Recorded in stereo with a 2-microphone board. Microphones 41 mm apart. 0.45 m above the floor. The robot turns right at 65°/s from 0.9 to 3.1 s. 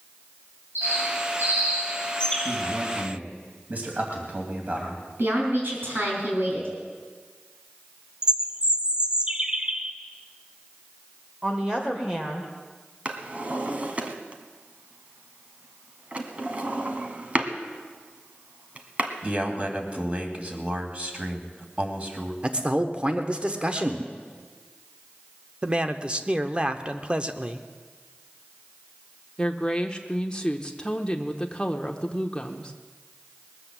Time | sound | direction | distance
0.8 | a bird | 75° left (ahead or behind) | 6.5 m
2.5 | a man speaking | 90° right | 2.5 m
5.2 | a woman speaking | 65° right (ahead or behind) | 4.5 m
8.2 | a bird | 25° right (ahead or behind) | 0.9 m
11.4 | a woman speaking | 25° right (ahead or behind) | 2.0 m
13.1 | a drawer | 35° right (ahead or behind) | 1.5 m
19.2 | a man speaking | 35° right (ahead or behind) | 2.5 m
22.4 | a man speaking | 30° right (ahead or behind) | 1.0 m
25.6 | a man speaking | 30° right (ahead or behind) | 0.7 m
29.4 | a woman speaking | 20° left (ahead or behind) | 0.8 m